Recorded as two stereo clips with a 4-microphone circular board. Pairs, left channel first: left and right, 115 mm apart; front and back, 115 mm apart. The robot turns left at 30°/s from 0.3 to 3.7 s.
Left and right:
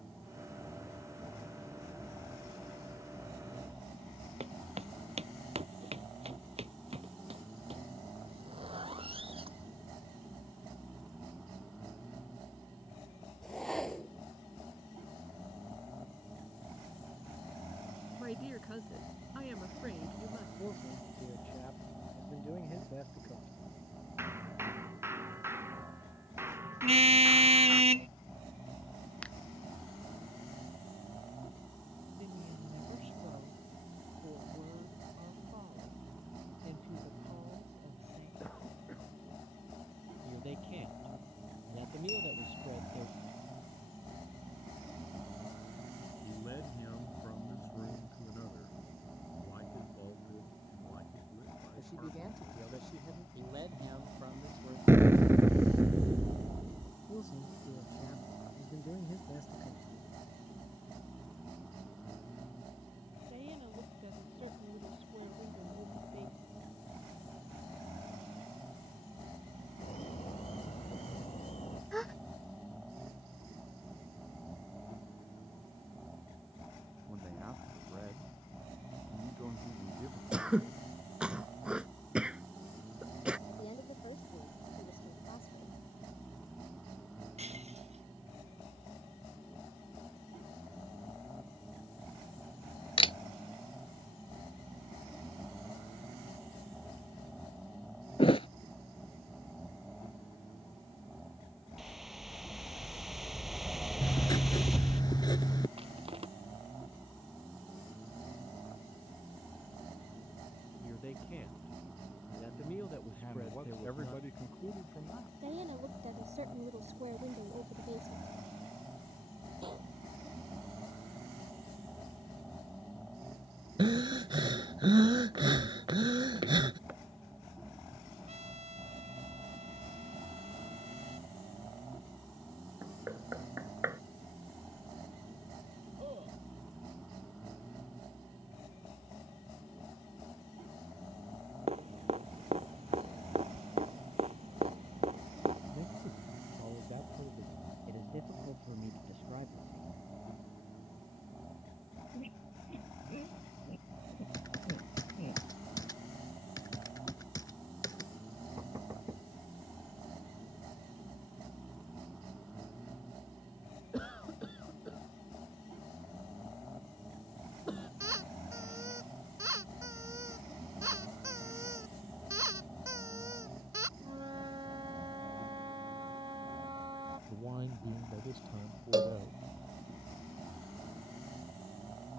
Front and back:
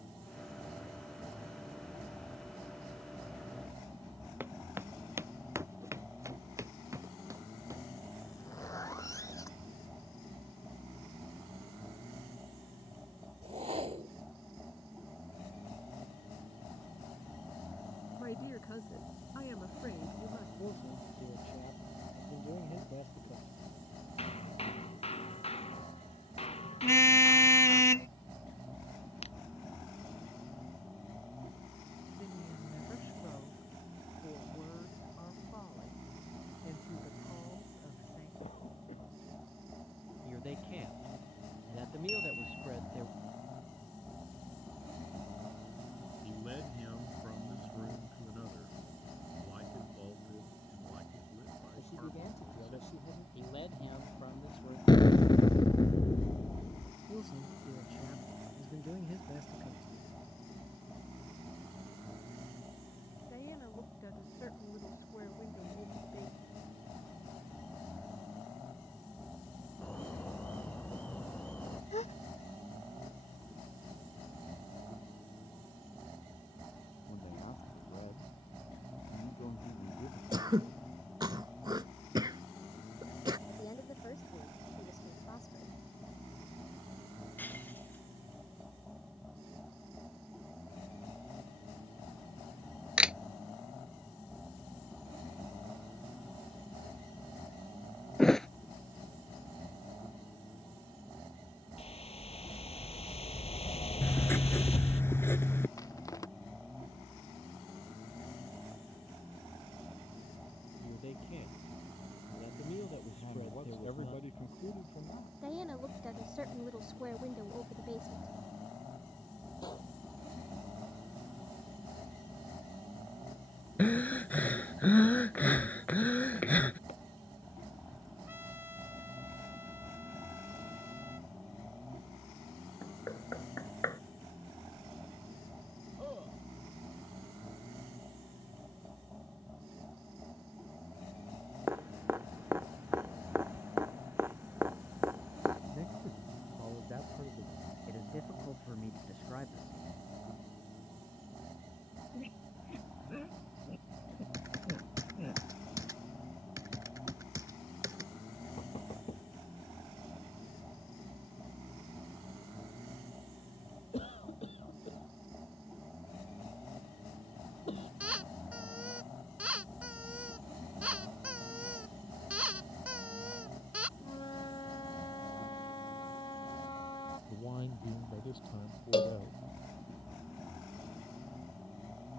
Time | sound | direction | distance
4.4 | footsteps | 110° right | ?
8.2 | a zipper | 60° right | ?
13.4 | a whoosh | 175° left | ?
18.2 | a woman speaking | 10° right | ?
20.6 | a man speaking | 10° left | ?
24.2 | hammering | 20° right | ?
26.8 | a car horn | 65° right | ?
29.2 | a finger snap | 10° left | ?
32.2 | a woman speaking | 70° right | ?
38.4 | a cough | 10° left | ?
40.2 | a man speaking | 100° right | ?
42.1 | a clink | 80° left | ?
46.2 | a man speaking | 105° left | ?
51.8 | a man speaking | straight ahead | ?
53.4 | a man speaking | 35° right | ?
54.9 | an explosion | 30° right | ?
57.1 | a man speaking | 95° left | ?
63.3 | a woman speaking | 60° right | ?
69.8 | an alarm | 75° left | ?
71.9 | a gasp | 5° left | ?
77.1 | a man speaking | 15° right | ?
80.3 | throat clearing | 165° right | ?
83.5 | a woman speaking | 55° left | ?
87.4 | breaking glass | 75° right | ?
93.0 | a camera shutter | 100° left | ?
98.2 | a thud | 85° left | ?
101.8 | a whoosh | 5° right | ?
104.0 | writing | 60° left | ?
105.8 | crushing | 60° right | ?
110.8 | a man speaking | 15° left | ?
113.2 | a man speaking | 20° left | ?
115.4 | a woman speaking | 95° right | ?
119.6 | a gunshot | 50° right | ?
123.8 | breathing | 70° right | ?
126.9 | chopping | 15° right | ?
128.3 | a trumpet | 110° right | ?
132.8 | knocking | 40° right | ?
136.0 | a man speaking | 95° right | ?
141.7 | dripping | 110° right | ?
145.7 | a man speaking | 110° right | ?
147.9 | a man speaking | 80° right | ?
152.1 | a squeak | 90° left | ?
154.3 | typing on a keyboard | 130° left | ?
158.6 | knocking | 30° right | ?
163.9 | a cough | 10° left | ?
168.0 | a squeak | 115° right | ?
174.0 | a flute | 45° right | ?
177.3 | a man speaking | 40° right | ?
178.9 | a cowbell | 35° right | ?